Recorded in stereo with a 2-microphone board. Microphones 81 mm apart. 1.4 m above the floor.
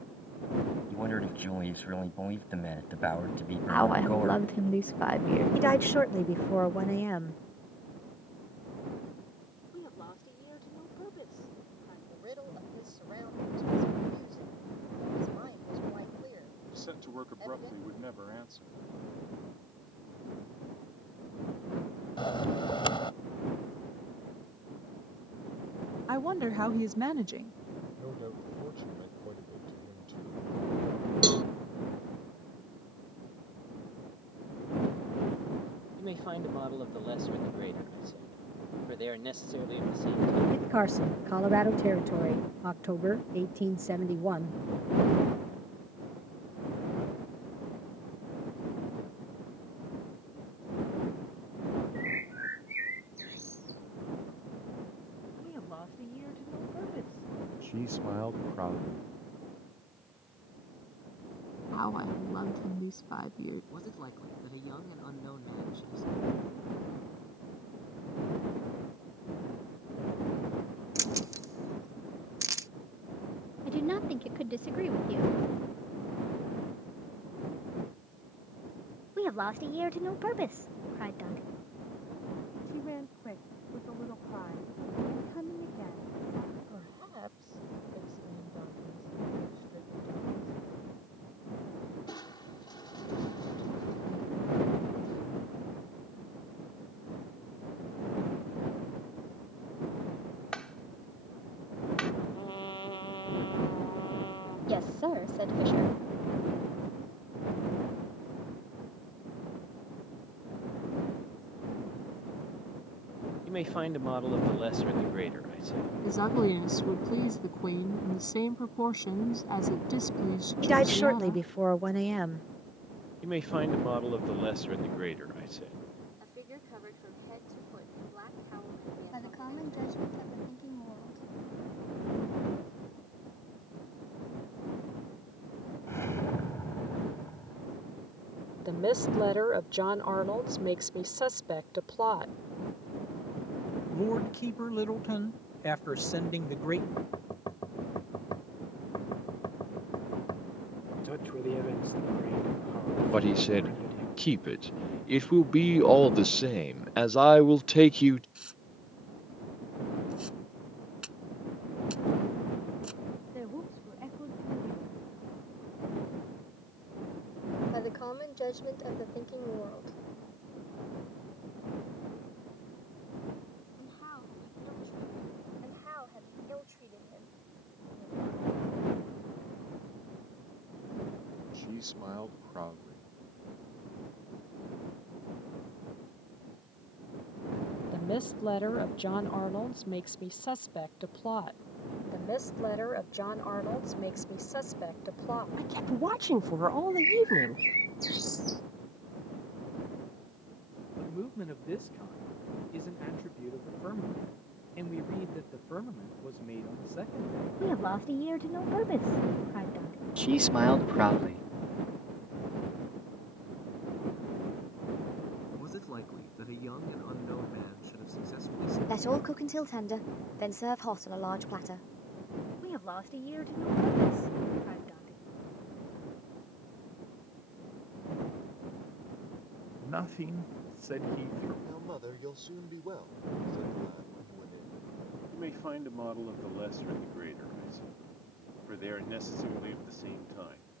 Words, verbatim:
He wondered if Julius really believed the men at the Bower to be Bernard Wow, I have loved him these five years. He died shortly before one a m We have lost a year to no purpose. The riddle of his surroundings was confusing. His mind was quite clear. He set to work abruptly, would never answer. I wonder how he is managing. No doubt fortune meant quite a bit to him, too. You may find a model of the lesser and the greater, I say, for they are necessarily of the same type. Kit Carson, Colorado Territory, October eighteen seventy-one. She smiled proudly. How I have loved him these five years. Was it likely that a young and unknown man should have I do not think it could disagree with you. We have lost a year to no purpose, cried Doug. She ran quick, with a little cry, and coming again. Perhaps, exclaimed Dawkins, stricken Yes, sir, said Fisher. You may find a model of the lesser and the greater, I say. His ugliness would please the Queen in the same proportions as it displeased He died Josiana. Shortly before one a m You may find a model of the lesser and the greater, I say. A figure covered from head to foot in black cowl and by the common judgment of the thinking world. The missed letter of John Arnold's makes me suspect a plot. Lord Keeper Littleton, after sending the great... touch with the evidence But he said, keep it. It will be all the same, as I will take you... Their whoops were echoed by the common judgment of the thinking world. Treated him. She smiled proudly. The missed letter of John Arnold's makes me suspect a plot. The missed letter of John Arnold's makes me suspect a plot. I kept watching for her all the evening. A movement of this kind is an attribute of the firmament. And we read that the firmament was made on the second day. We have lost a year to no purpose, cried Doug. She smiled proudly. Was it likely that a young and unknown man should have successfully... Let all cook until tender, then serve hot on a large platter. We have lost a year to no purpose, cried Doug. Nothing, said Heathrow. Now, Mother, you'll soon be well, said Vlad. You may find a model of the lesser and the greater, I say, for they are necessarily of the same time.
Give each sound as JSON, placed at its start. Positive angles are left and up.
{"t": 0.9, "sound": "a man speaking", "side_deg": 20}
{"t": 3.7, "sound": "a woman speaking", "side_deg": 20}
{"t": 5.5, "sound": "a woman speaking", "side_deg": 30}
{"t": 9.7, "sound": "a woman speaking", "side_deg": 60}
{"t": 12.1, "sound": "a woman speaking", "side_deg": -60}
{"t": 16.7, "sound": "a man speaking", "side_deg": -65}
{"t": 22.2, "sound": "a bell", "side_deg": 90}
{"t": 26.1, "sound": "a woman speaking", "side_deg": -50}
{"t": 27.9, "sound": "a man speaking", "side_deg": -80}
{"t": 31.2, "sound": "a cowbell", "side_deg": -65}
{"t": 36.0, "sound": "a man speaking", "side_deg": -70}
{"t": 40.5, "sound": "a woman speaking", "side_deg": -35}
{"t": 52.0, "sound": "a bird", "side_deg": -30}
{"t": 55.4, "sound": "a woman speaking", "side_deg": 25}
{"t": 57.6, "sound": "a man speaking", "side_deg": -30}
{"t": 61.7, "sound": "a woman speaking", "side_deg": 60}
{"t": 63.7, "sound": "a man speaking", "side_deg": 60}
{"t": 71.0, "sound": "keys jangling", "side_deg": -40}
{"t": 73.7, "sound": "a woman speaking", "side_deg": -15}
{"t": 79.2, "sound": "a woman speaking", "side_deg": -25}
{"t": 82.7, "sound": "a woman speaking", "side_deg": 40}
{"t": 86.7, "sound": "a woman speaking", "side_deg": -60}
{"t": 92.1, "sound": "crushing", "side_deg": 65}
{"t": 100.5, "sound": "a clap", "side_deg": 10}
{"t": 102.3, "sound": "a trumpet", "side_deg": 75}
{"t": 104.7, "sound": "a woman speaking", "side_deg": -75}
{"t": 113.5, "sound": "a man speaking", "side_deg": -10}
{"t": 116.0, "sound": "a woman speaking", "side_deg": 50}
{"t": 120.6, "sound": "a woman speaking", "side_deg": 0}
{"t": 123.2, "sound": "a man speaking", "side_deg": -5}
{"t": 126.2, "sound": "a woman speaking", "side_deg": -45}
{"t": 129.1, "sound": "a woman speaking", "side_deg": 45}
{"t": 135.9, "sound": "a whoosh", "side_deg": 35}
{"t": 138.7, "sound": "a woman speaking", "side_deg": -60}
{"t": 143.9, "sound": "a man speaking", "side_deg": 40}
{"t": 147.0, "sound": "knocking", "side_deg": 65}
{"t": 151.0, "sound": "a man speaking", "side_deg": 20}
{"t": 153.1, "sound": "a man speaking", "side_deg": 10}
{"t": 158.3, "sound": "tearing paper", "side_deg": -10}
{"t": 163.3, "sound": "a woman speaking", "side_deg": -30}
{"t": 167.7, "sound": "a woman speaking", "side_deg": 55}
{"t": 173.8, "sound": "a woman speaking", "side_deg": 60}
{"t": 175.6, "sound": "a woman speaking", "side_deg": -35}
{"t": 181.5, "sound": "a man speaking", "side_deg": -55}
{"t": 187.9, "sound": "a woman speaking", "side_deg": 85}
{"t": 192.1, "sound": "a woman speaking", "side_deg": 40}
{"t": 195.6, "sound": "a woman speaking", "side_deg": -50}
{"t": 196.9, "sound": "a bird", "side_deg": 55}
{"t": 201.0, "sound": "a man speaking", "side_deg": 20}
{"t": 207.6, "sound": "a woman speaking", "side_deg": 30}
{"t": 210.2, "sound": "a man speaking", "side_deg": -15}
{"t": 215.6, "sound": "a man speaking", "side_deg": 40}
{"t": 218.9, "sound": "a woman speaking", "side_deg": 35}
{"t": 222.6, "sound": "a woman speaking", "side_deg": 30}
{"t": 229.8, "sound": "a man speaking", "side_deg": -30}
{"t": 231.6, "sound": "a man speaking", "side_deg": -85}
{"t": 235.3, "sound": "a man speaking", "side_deg": -40}